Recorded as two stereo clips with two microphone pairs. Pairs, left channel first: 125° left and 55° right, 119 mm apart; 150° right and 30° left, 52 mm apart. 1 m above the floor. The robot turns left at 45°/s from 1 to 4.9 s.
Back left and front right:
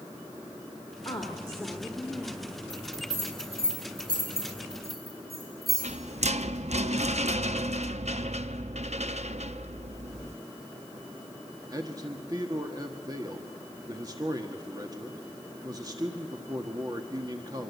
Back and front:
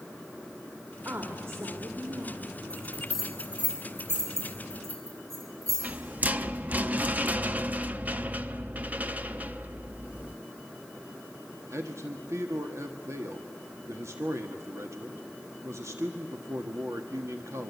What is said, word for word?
Adjutant Theodore F. Vail, the historian of the regiment, was a student before the war at Union College.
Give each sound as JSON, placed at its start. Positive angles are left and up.
{"t": 1.1, "sound": "a woman speaking", "azimuth_deg": 85, "distance_m": 2.5}
{"t": 2.7, "sound": "a bell", "azimuth_deg": 135, "distance_m": 7.0}
{"t": 5.7, "sound": "a rattle", "azimuth_deg": -30, "distance_m": 0.8}
{"t": 11.7, "sound": "a man speaking", "azimuth_deg": 5, "distance_m": 1.4}